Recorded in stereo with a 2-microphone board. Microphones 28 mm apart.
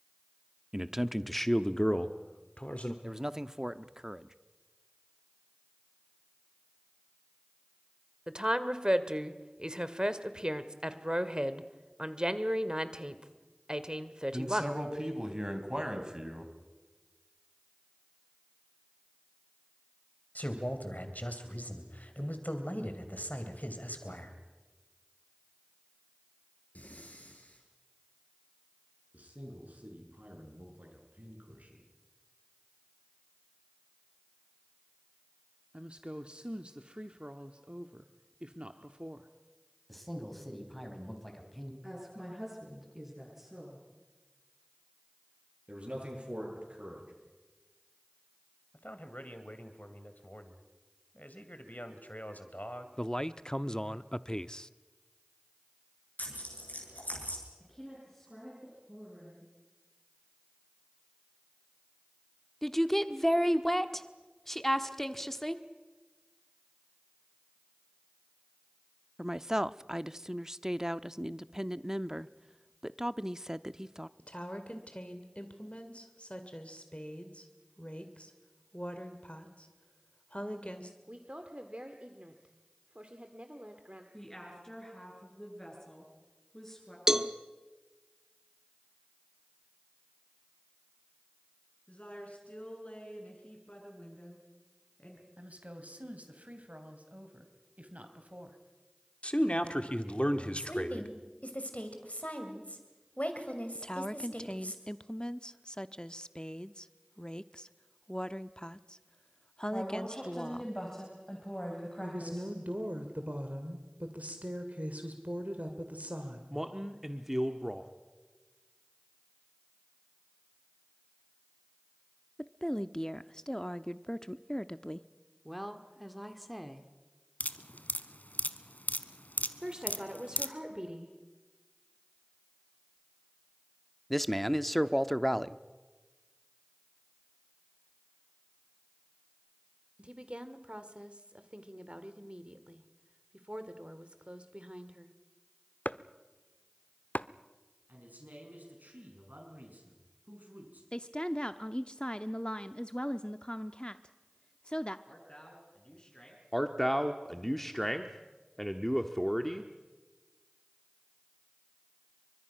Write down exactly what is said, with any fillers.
In attempting to shield the girl, Tarzan... There was nothing for it but courage. The time referred to is her first appearance at Roe Head on January nineteenth, eighteen thirty-one. Been several people here inquiring for you. Sir Walter had just risen and was delighted at the sight of his esquire. The single city pirate looked like a pincushion. I must go as soon as the free-for-all is over, if not before. The single city pirate looked like a pin... Ask my husband, is that so? There was nothing for it but courage. I found him ready and waiting for me next morning, as eager to be on the trail as a dog. The light comes on apace. I cannot describe the horror. Did you get very wet? She asked anxiously. For myself, I'd have sooner stayed out as an independent member, but Daubeny said that he thought the tower contained implements such as spades, rakes, watering pots, hung against... We thought her very ignorant, for she had never learnt grammar. The after half of the vessel was swept. Desire still lay in a heap by the window, and I must go as soon as the free-for-all is over, if not before. Soon after he had learned his Sleeping trade... is the state of silence. Wakefulness the tower is the contained state of... implements such as spades, rakes, watering pots, hung I against the wall. And butter and pour over the crackers. There was no door at the bottom, but the staircase was boarded up at the side. Mutton and veal broth. But Billy dear, still argued Bertram irritably. Well, as I say. First I thought it was her heart beating. This man is Sir Walter Raleigh. And he began the process of thinking about it immediately, before the door was closed behind her. And its name is the Tree of Unreason, whose roots... They stand out on each side in the lion as well as in the common cat, so that... Art thou a new strength? Art thou a new strength and a new authority?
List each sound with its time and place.
0.7 s a man speaking: 25° right (ahead or behind), 0.9 m; by 2.9 s 50° left (ahead or behind), 1.5 m
3.0 s a man speaking: 20° right (ahead or behind), 0.7 m
8.3 s a woman speaking: 30° right (ahead or behind), 1.6 m
14.3 s a man speaking: 25° right (ahead or behind), 4 m
20.4 s a man speaking: 65° left (ahead or behind), 3 m
26.8 s breathing: 65° left (ahead or behind), 4.5 m
29.1 s a man speaking: 70° right (ahead or behind), 6.5 m
35.7 s a woman speaking: 40° right (ahead or behind), 1.0 m
39.9 s a man speaking: 5° left (ahead or behind), 4.5 m
41.8 s a woman speaking: 10° right (ahead or behind), 8.5 m
45.7 s a man speaking: 45° right (ahead or behind), 9 m
48.7 s a man speaking: 65° left (ahead or behind), 2.5 m
53.0 s a man speaking: 25° left (ahead or behind), 0.6 m
56.2 s tearing paper: 75° left (ahead or behind), 6.5 m
57.6 s a woman speaking: 10° left (ahead or behind), 7.5 m
62.6 s a woman speaking: 10° left (ahead or behind), 1.3 m
69.2 s a woman speaking: 20° right (ahead or behind), 0.6 m
74.2 s a woman speaking: 45° left (ahead or behind), 2 m
81.1 s a woman speaking: 45° right (ahead or behind), 1.7 m
84.1 s a woman speaking: 15° left (ahead or behind), 7.5 m
87.1 s a cowbell: 20° right (ahead or behind), 1.1 m
91.9 s a woman speaking: 50° left (ahead or behind), 7 m
95.4 s a woman speaking: 55° right (ahead or behind), 3 m
99.2 s a man speaking: 40° left (ahead or behind), 1.5 m
100.6 s a woman speaking: 55° left (ahead or behind), 3 m
103.8 s a woman speaking: 30° left (ahead or behind), 0.7 m
109.7 s a woman speaking: 20° left (ahead or behind), 4 m
112.0 s a woman speaking: 60° right (ahead or behind), 2 m
116.5 s a man speaking: 10° right (ahead or behind), 1.1 m
122.4 s a woman speaking: 20° left (ahead or behind), 0.7 m
125.5 s a woman speaking: centre (ahead or behind), 1.4 m
127.4 s dripping: 75° left (ahead or behind), 0.9 m
129.6 s a woman speaking: 30° right (ahead or behind), 2 m
134.1 s a man speaking: 5° left (ahead or behind), 0.8 m
140.0 s a woman speaking: 40° right (ahead or behind), 2.0 m
145.8 s chopping: 65° left (ahead or behind), 0.6 m
147.9 s a man speaking: 80° right, 6.5 m
150.9 s a woman speaking: 35° left (ahead or behind), 0.7 m
155.1 s a man speaking: 30° left (ahead or behind), 8 m
156.5 s a man speaking: 10° left (ahead or behind), 1.1 m